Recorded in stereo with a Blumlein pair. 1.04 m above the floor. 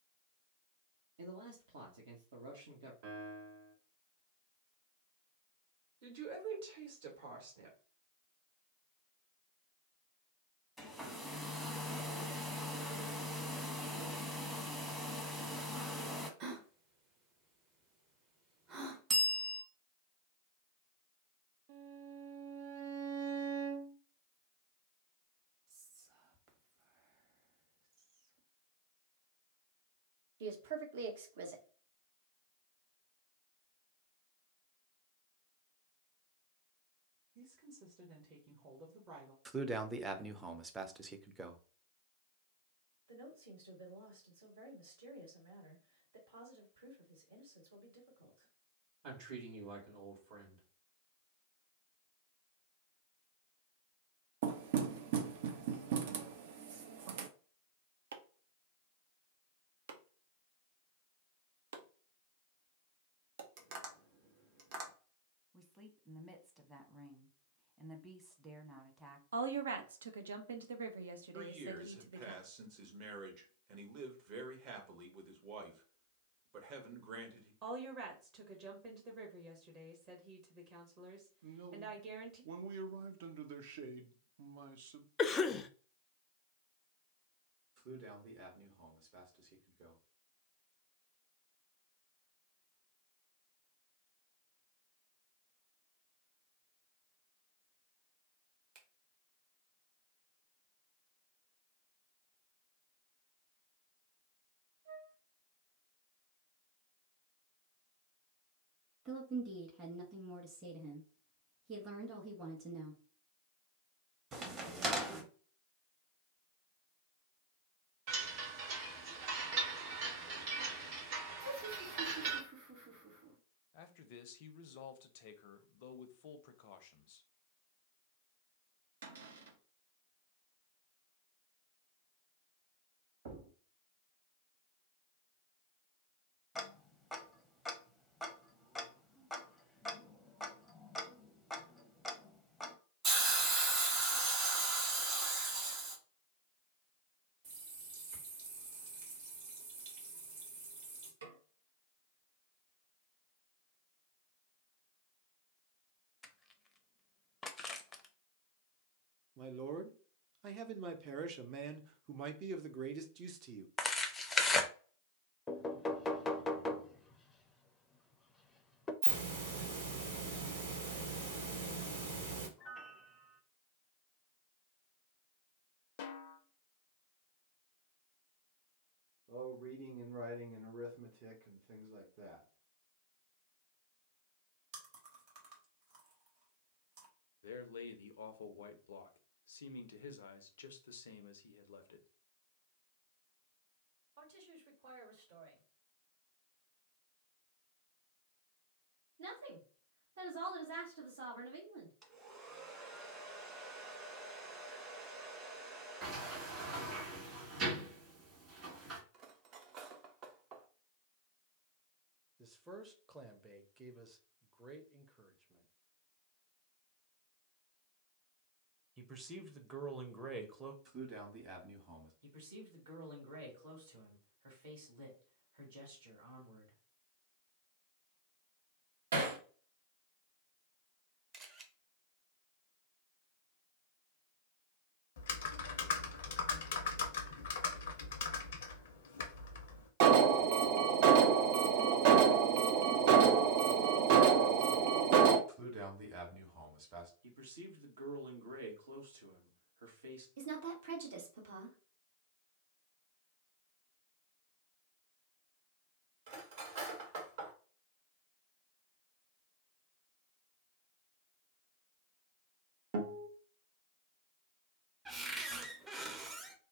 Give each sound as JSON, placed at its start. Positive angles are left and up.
{"t": 1.2, "sound": "a man speaking", "azimuth_deg": -60, "distance_m": 0.8}
{"t": 3.0, "sound": "a piano", "azimuth_deg": -50, "distance_m": 0.7}
{"t": 6.0, "sound": "a woman speaking", "azimuth_deg": -55, "distance_m": 1.4}
{"t": 10.8, "sound": "a hair dryer", "azimuth_deg": -5, "distance_m": 0.8}
{"t": 16.4, "sound": "a gasp", "azimuth_deg": -35, "distance_m": 0.9}
{"t": 19.1, "sound": "a bell", "azimuth_deg": -30, "distance_m": 1.2}
{"t": 21.7, "sound": "a violin", "azimuth_deg": -50, "distance_m": 0.5}
{"t": 25.7, "sound": "whispering", "azimuth_deg": -35, "distance_m": 1.2}
{"t": 30.4, "sound": "a woman speaking", "azimuth_deg": -55, "distance_m": 0.9}
{"t": 37.4, "sound": "a woman speaking", "azimuth_deg": -40, "distance_m": 1.0}
{"t": 39.5, "sound": "a man speaking", "azimuth_deg": -15, "distance_m": 0.6}
{"t": 43.1, "sound": "a woman speaking", "azimuth_deg": -60, "distance_m": 1.5}
{"t": 49.0, "sound": "a man speaking", "azimuth_deg": -50, "distance_m": 1.3}
{"t": 54.4, "sound": "knocking", "azimuth_deg": -55, "distance_m": 0.5}
{"t": 58.1, "sound": "chopping", "azimuth_deg": -65, "distance_m": 0.5}
{"t": 63.6, "sound": "tapping", "azimuth_deg": -45, "distance_m": 0.8}
{"t": 65.5, "sound": "a woman speaking", "azimuth_deg": -15, "distance_m": 0.9}
{"t": 69.3, "sound": "a woman speaking", "azimuth_deg": -65, "distance_m": 0.5}
{"t": 71.3, "sound": "a man speaking", "azimuth_deg": -40, "distance_m": 1.0}
{"t": 77.6, "sound": "a woman speaking", "azimuth_deg": -35, "distance_m": 1.0}
{"t": 81.4, "sound": "a man speaking", "azimuth_deg": -55, "distance_m": 0.7}
{"t": 85.2, "sound": "a cough", "azimuth_deg": 20, "distance_m": 0.5}
{"t": 87.8, "sound": "a man speaking", "azimuth_deg": -45, "distance_m": 1.0}
{"t": 98.8, "sound": "a finger snap", "azimuth_deg": -40, "distance_m": 1.0}
{"t": 104.8, "sound": "a flute", "azimuth_deg": -65, "distance_m": 0.9}
{"t": 109.0, "sound": "a woman speaking", "azimuth_deg": -25, "distance_m": 1.2}
{"t": 114.3, "sound": "a crack", "azimuth_deg": -25, "distance_m": 1.0}
{"t": 118.1, "sound": "a chime", "azimuth_deg": -45, "distance_m": 1.3}
{"t": 121.4, "sound": "laughter", "azimuth_deg": -35, "distance_m": 1.4}
{"t": 123.7, "sound": "a man speaking", "azimuth_deg": 50, "distance_m": 0.6}
{"t": 129.0, "sound": "a cupboard door", "azimuth_deg": -65, "distance_m": 0.8}
{"t": 133.2, "sound": "a thud", "azimuth_deg": -55, "distance_m": 0.9}
{"t": 136.6, "sound": "ticking", "azimuth_deg": 5, "distance_m": 0.7}
{"t": 143.0, "sound": "a hiss", "azimuth_deg": -25, "distance_m": 1.3}
{"t": 147.4, "sound": "a running tap", "azimuth_deg": -45, "distance_m": 1.2}
{"t": 151.2, "sound": "a snare drum", "azimuth_deg": -65, "distance_m": 1.0}
{"t": 156.2, "sound": "crushing", "azimuth_deg": 10, "distance_m": 0.6}
{"t": 159.4, "sound": "a man speaking", "azimuth_deg": -35, "distance_m": 0.6}
{"t": 163.8, "sound": "tearing paper", "azimuth_deg": 10, "distance_m": 0.5}
{"t": 165.5, "sound": "knocking", "azimuth_deg": 10, "distance_m": 0.5}
{"t": 169.0, "sound": "a hiss", "azimuth_deg": -65, "distance_m": 1.4}
{"t": 172.6, "sound": "a piano", "azimuth_deg": 15, "distance_m": 0.7}
{"t": 176.0, "sound": "a snare drum", "azimuth_deg": 50, "distance_m": 0.5}
{"t": 179.3, "sound": "a man speaking", "azimuth_deg": -45, "distance_m": 0.9}
{"t": 184.7, "sound": "chewing", "azimuth_deg": -40, "distance_m": 1.3}
{"t": 187.4, "sound": "a man speaking", "azimuth_deg": 65, "distance_m": 0.5}
{"t": 194.2, "sound": "a woman speaking", "azimuth_deg": -55, "distance_m": 1.5}
{"t": 199.2, "sound": "a woman speaking", "azimuth_deg": -60, "distance_m": 1.2}
{"t": 202.0, "sound": "a hair dryer", "azimuth_deg": -20, "distance_m": 1.2}
{"t": 206.0, "sound": "a sliding door", "azimuth_deg": -30, "distance_m": 1.5}
{"t": 209.1, "sound": "cutlery clinking", "azimuth_deg": -35, "distance_m": 0.6}
{"t": 212.4, "sound": "a man speaking", "azimuth_deg": -15, "distance_m": 0.7}
{"t": 219.0, "sound": "a man speaking", "azimuth_deg": -15, "distance_m": 0.7}
{"t": 220.8, "sound": "a man speaking", "azimuth_deg": -30, "distance_m": 1.2}
{"t": 222.2, "sound": "a man speaking", "azimuth_deg": -55, "distance_m": 1.6}
{"t": 229.1, "sound": "hammering", "azimuth_deg": -65, "distance_m": 1.1}
{"t": 231.3, "sound": "a camera shutter", "azimuth_deg": -25, "distance_m": 0.8}
{"t": 235.2, "sound": "typing on a keyboard", "azimuth_deg": 60, "distance_m": 0.6}
{"t": 240.0, "sound": "an alarm", "azimuth_deg": -50, "distance_m": 0.6}
{"t": 245.5, "sound": "a man speaking", "azimuth_deg": -40, "distance_m": 1.5}
{"t": 247.2, "sound": "a man speaking", "azimuth_deg": -65, "distance_m": 1.0}
{"t": 250.4, "sound": "a woman speaking", "azimuth_deg": -60, "distance_m": 1.1}
{"t": 256.3, "sound": "cutlery clinking", "azimuth_deg": -50, "distance_m": 1.4}
{"t": 262.9, "sound": "a guitar", "azimuth_deg": -50, "distance_m": 1.0}
{"t": 265.1, "sound": "a cupboard door", "azimuth_deg": -15, "distance_m": 0.6}